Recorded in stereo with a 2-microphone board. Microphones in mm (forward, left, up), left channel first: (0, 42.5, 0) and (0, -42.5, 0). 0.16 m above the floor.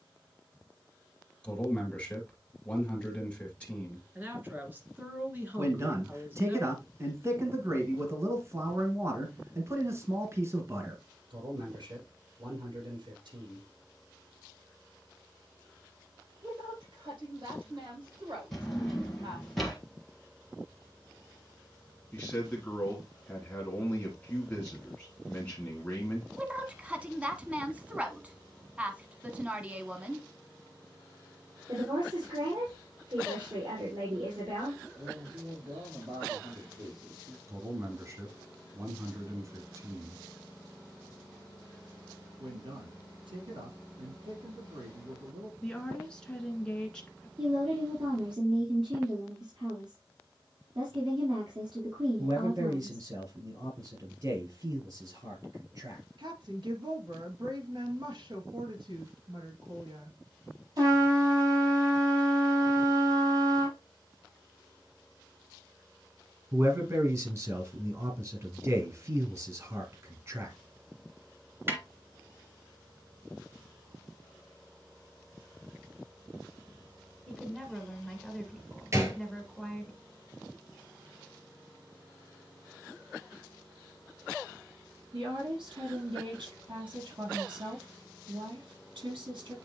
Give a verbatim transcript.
Total membership, one hundred fifteen. And after I was thoroughly hungry, when done, take it up and thicken the gravy with a little flour and water and put in a small piece of butter. Total membership, one hundred fifteen. Without cutting that man's throat. Ah. He said the girl had had only a few visitors, mentioning Raymond. Without cutting that man's throat, asked the Thénardier woman. The divorce is granted? feverishly uttered Lady Isabel. Total membership, one hundred fifteen. When done, take it up and thicken the gravy with a little... The artist had engaged... He loaded him with honors and made him chamberlain of his palace, thus giving him access to the queen. Whoever buries himself in the opposite of day feels his heart contract. Captain, give over. A brave man must show fortitude, muttered Kolya. Whoever buries himself in the opposite of day feels his heart contract. They could never learn like other people. They never acquired... The artist had engaged passage for himself, wife, two sisters,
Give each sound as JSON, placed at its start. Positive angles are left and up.
{"t": 1.4, "sound": "a man speaking", "side_deg": 15, "distance_m": 2.5}
{"t": 4.2, "sound": "a man speaking", "side_deg": -20, "distance_m": 1.7}
{"t": 5.6, "sound": "a man speaking", "side_deg": -35, "distance_m": 1.8}
{"t": 11.3, "sound": "a man speaking", "side_deg": -70, "distance_m": 3.0}
{"t": 16.4, "sound": "a woman speaking", "side_deg": -65, "distance_m": 6.5}
{"t": 18.5, "sound": "a drawer", "side_deg": 0, "distance_m": 1.5}
{"t": 22.1, "sound": "a man speaking", "side_deg": 20, "distance_m": 1.3}
{"t": 26.4, "sound": "a woman speaking", "side_deg": -15, "distance_m": 1.1}
{"t": 31.7, "sound": "a woman speaking", "side_deg": -60, "distance_m": 3.0}
{"t": 35.0, "sound": "a man speaking", "side_deg": -65, "distance_m": 3.5}
{"t": 37.5, "sound": "a man speaking", "side_deg": -40, "distance_m": 1.5}
{"t": 42.4, "sound": "a man speaking", "side_deg": -70, "distance_m": 5.0}
{"t": 45.6, "sound": "a woman speaking", "side_deg": 10, "distance_m": 1.6}
{"t": 47.4, "sound": "a woman speaking", "side_deg": -65, "distance_m": 4.0}
{"t": 52.2, "sound": "a man speaking", "side_deg": -45, "distance_m": 4.5}
{"t": 56.2, "sound": "a woman speaking", "side_deg": -65, "distance_m": 2.0}
{"t": 60.8, "sound": "a trumpet", "side_deg": -50, "distance_m": 4.0}
{"t": 66.5, "sound": "a man speaking", "side_deg": -40, "distance_m": 3.0}
{"t": 71.7, "sound": "a snare drum", "side_deg": -25, "distance_m": 2.5}
{"t": 77.3, "sound": "a woman speaking", "side_deg": -5, "distance_m": 1.3}
{"t": 78.9, "sound": "a gunshot", "side_deg": -35, "distance_m": 2.5}
{"t": 85.1, "sound": "a woman speaking", "side_deg": -70, "distance_m": 4.5}